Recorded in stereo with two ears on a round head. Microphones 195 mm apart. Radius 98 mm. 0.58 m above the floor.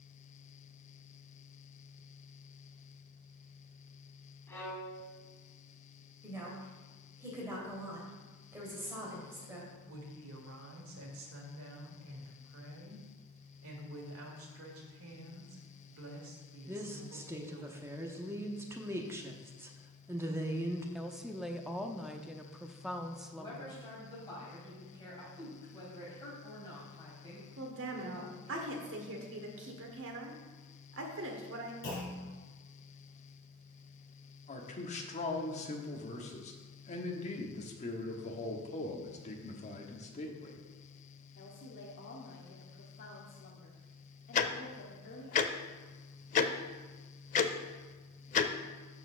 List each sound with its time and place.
4.5 s a violin: 10° left (ahead or behind), 2.5 m
6.2 s a woman speaking: 10° right (ahead or behind), 3 m
9.8 s a woman speaking: 65° right (ahead or behind), 1.9 m
16.7 s a woman speaking: 10° right (ahead or behind), 0.9 m
20.9 s a woman speaking: centre (ahead or behind), 0.6 m
23.3 s a woman speaking: 20° left (ahead or behind), 4.5 m
27.6 s a woman speaking: 60° right (ahead or behind), 1.6 m
31.8 s a clunk: 45° left (ahead or behind), 3.5 m
34.5 s a man speaking: 30° left (ahead or behind), 1.2 m
41.4 s a woman speaking: 50° left (ahead or behind), 1.2 m
44.4 s ticking: 35° left (ahead or behind), 0.5 m